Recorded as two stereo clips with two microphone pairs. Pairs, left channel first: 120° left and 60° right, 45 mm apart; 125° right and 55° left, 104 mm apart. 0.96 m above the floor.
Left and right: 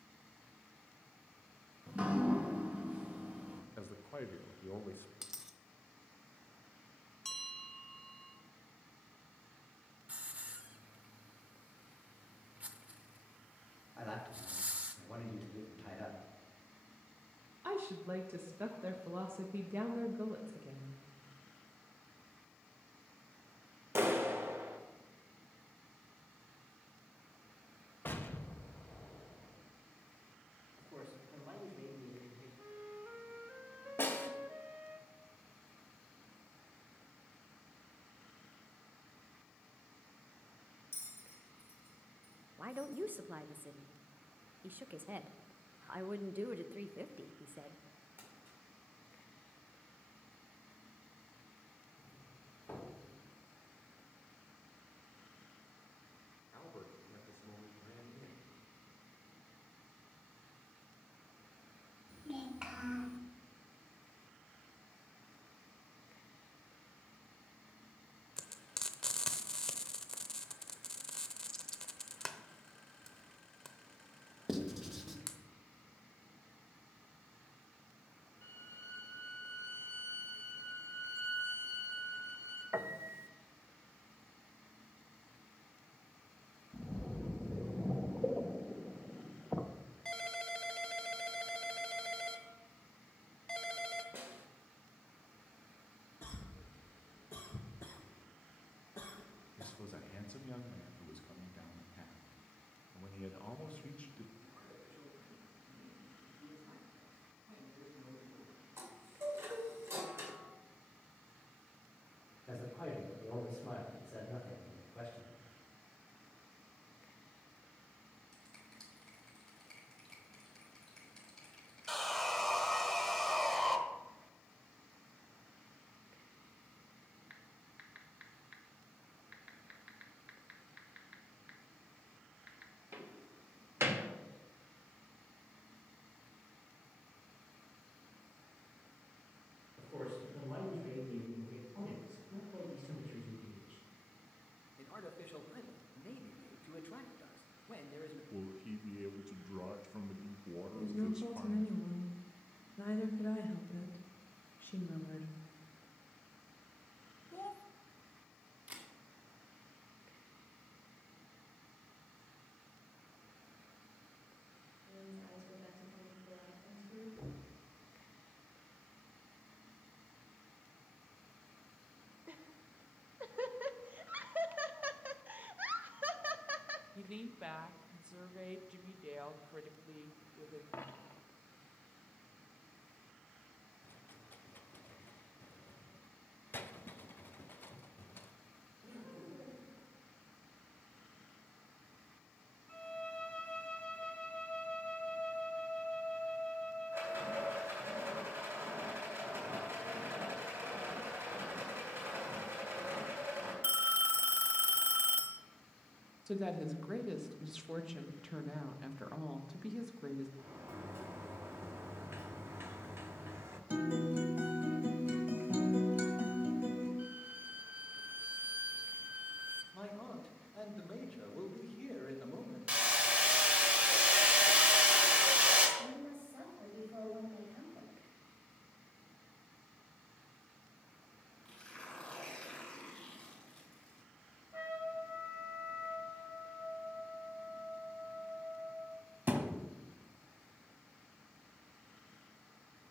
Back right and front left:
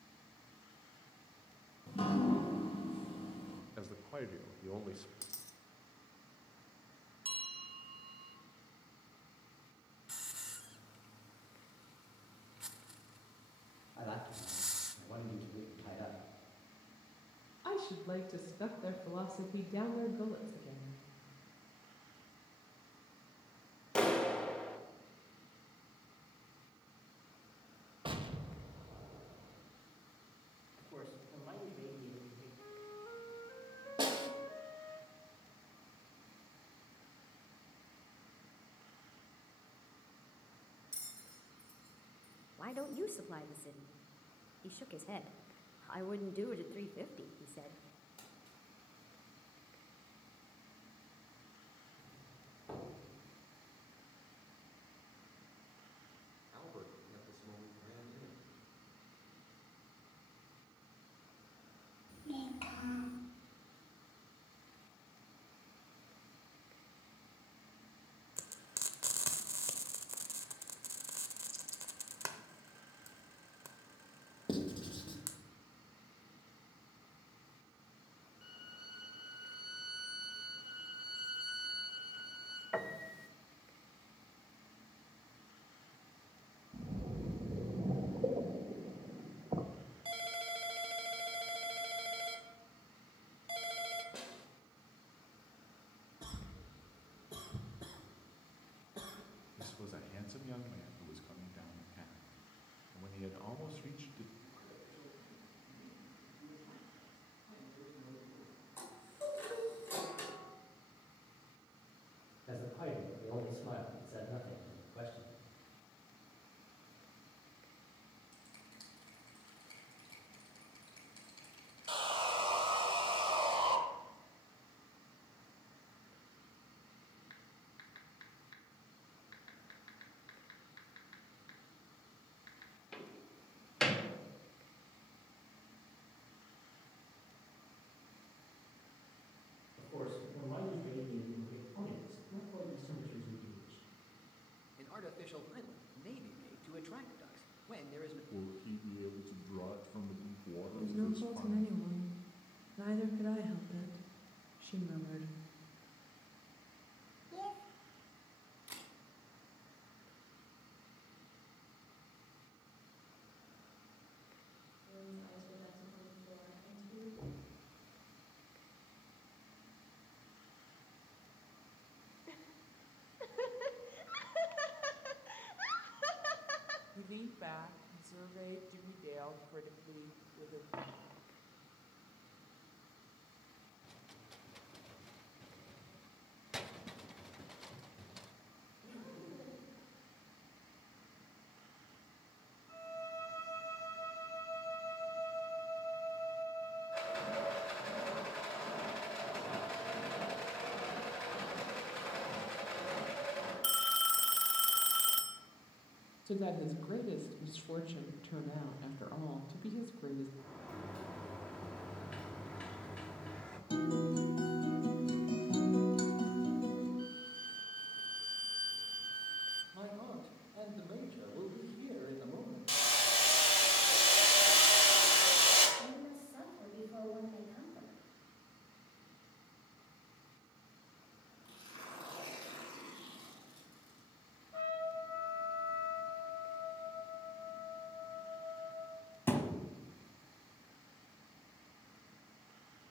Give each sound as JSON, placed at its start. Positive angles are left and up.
{"t": 1.9, "sound": "dripping", "azimuth_deg": -115, "distance_m": 1.2}
{"t": 3.8, "sound": "a man speaking", "azimuth_deg": 135, "distance_m": 0.6}
{"t": 5.2, "sound": "a dropped coin", "azimuth_deg": -125, "distance_m": 0.8}
{"t": 7.2, "sound": "a bell", "azimuth_deg": 35, "distance_m": 0.9}
{"t": 10.1, "sound": "a hiss", "azimuth_deg": -25, "distance_m": 0.7}
{"t": 13.9, "sound": "a man speaking", "azimuth_deg": -145, "distance_m": 2.5}
{"t": 17.6, "sound": "a woman speaking", "azimuth_deg": -85, "distance_m": 0.8}
{"t": 23.9, "sound": "a clap", "azimuth_deg": -45, "distance_m": 1.0}
{"t": 28.1, "sound": "an explosion", "azimuth_deg": 85, "distance_m": 0.8}
{"t": 30.8, "sound": "a man speaking", "azimuth_deg": -20, "distance_m": 2.5}
{"t": 32.6, "sound": "a flute", "azimuth_deg": -95, "distance_m": 0.8}
{"t": 34.0, "sound": "a snare drum", "azimuth_deg": 95, "distance_m": 1.6}
{"t": 40.9, "sound": "a bell", "azimuth_deg": 115, "distance_m": 2.5}
{"t": 42.6, "sound": "a woman speaking", "azimuth_deg": -65, "distance_m": 0.5}
{"t": 48.2, "sound": "crumpling", "azimuth_deg": -95, "distance_m": 2.5}
{"t": 52.0, "sound": "a doorbell", "azimuth_deg": 165, "distance_m": 3.5}
{"t": 56.5, "sound": "a man speaking", "azimuth_deg": 110, "distance_m": 2.5}
{"t": 62.1, "sound": "a child speaking", "azimuth_deg": -130, "distance_m": 1.8}
{"t": 68.4, "sound": "frying", "azimuth_deg": 55, "distance_m": 0.7}
{"t": 74.5, "sound": "writing", "azimuth_deg": -140, "distance_m": 1.2}
{"t": 78.4, "sound": "a violin", "azimuth_deg": 135, "distance_m": 3.5}
{"t": 82.7, "sound": "a piano", "azimuth_deg": -40, "distance_m": 0.5}
{"t": 86.7, "sound": "a splash", "azimuth_deg": 40, "distance_m": 0.6}
{"t": 90.0, "sound": "a ringtone", "azimuth_deg": 45, "distance_m": 1.2}
{"t": 94.1, "sound": "a snare drum", "azimuth_deg": -30, "distance_m": 1.5}
{"t": 96.2, "sound": "a cough", "azimuth_deg": 105, "distance_m": 0.8}
{"t": 99.6, "sound": "a man speaking", "azimuth_deg": 160, "distance_m": 1.1}
{"t": 104.4, "sound": "a man speaking", "azimuth_deg": -85, "distance_m": 6.0}
{"t": 108.8, "sound": "a chime", "azimuth_deg": -60, "distance_m": 2.5}
{"t": 112.5, "sound": "a man speaking", "azimuth_deg": -165, "distance_m": 3.0}
{"t": 118.3, "sound": "a finger snap", "azimuth_deg": -160, "distance_m": 5.5}
{"t": 121.9, "sound": "sawing", "azimuth_deg": 30, "distance_m": 1.5}
{"t": 127.3, "sound": "typing on a keyboard", "azimuth_deg": -105, "distance_m": 1.3}
{"t": 132.9, "sound": "a door slam", "azimuth_deg": -40, "distance_m": 1.1}
{"t": 139.8, "sound": "a man speaking", "azimuth_deg": -110, "distance_m": 4.0}
{"t": 144.8, "sound": "a man speaking", "azimuth_deg": 155, "distance_m": 1.1}
{"t": 148.3, "sound": "a man speaking", "azimuth_deg": -130, "distance_m": 0.6}
{"t": 150.8, "sound": "a woman speaking", "azimuth_deg": 120, "distance_m": 1.2}
{"t": 157.3, "sound": "a child speaking", "azimuth_deg": 150, "distance_m": 0.5}
{"t": 158.7, "sound": "a camera shutter", "azimuth_deg": -15, "distance_m": 2.0}
{"t": 164.8, "sound": "a woman speaking", "azimuth_deg": -80, "distance_m": 4.5}
{"t": 167.2, "sound": "knocking", "azimuth_deg": -30, "distance_m": 1.8}
{"t": 172.3, "sound": "laughter", "azimuth_deg": -65, "distance_m": 0.6}
{"t": 176.9, "sound": "a woman speaking", "azimuth_deg": 5, "distance_m": 0.7}
{"t": 180.7, "sound": "a dropped coin", "azimuth_deg": 115, "distance_m": 0.6}
{"t": 183.8, "sound": "a rattle", "azimuth_deg": 140, "distance_m": 0.5}
{"t": 188.8, "sound": "laughter", "azimuth_deg": -50, "distance_m": 2.5}
{"t": 192.7, "sound": "a violin", "azimuth_deg": 180, "distance_m": 0.8}
{"t": 196.9, "sound": "a rattle", "azimuth_deg": -40, "distance_m": 4.5}
{"t": 203.6, "sound": "a phone ringing", "azimuth_deg": -35, "distance_m": 0.8}
{"t": 206.3, "sound": "a woman speaking", "azimuth_deg": -140, "distance_m": 1.0}
{"t": 210.4, "sound": "a sliding door", "azimuth_deg": -45, "distance_m": 0.8}
{"t": 213.7, "sound": "a guitar", "azimuth_deg": -100, "distance_m": 1.5}
{"t": 217.0, "sound": "a violin", "azimuth_deg": -105, "distance_m": 0.7}
{"t": 219.7, "sound": "a man speaking", "azimuth_deg": 50, "distance_m": 1.4}
{"t": 222.7, "sound": "hammering", "azimuth_deg": -115, "distance_m": 1.8}
{"t": 225.8, "sound": "a woman speaking", "azimuth_deg": -35, "distance_m": 5.5}
{"t": 231.4, "sound": "tearing paper", "azimuth_deg": -170, "distance_m": 5.5}
{"t": 234.5, "sound": "a trumpet", "azimuth_deg": -75, "distance_m": 6.0}
{"t": 239.3, "sound": "a thud", "azimuth_deg": -65, "distance_m": 1.0}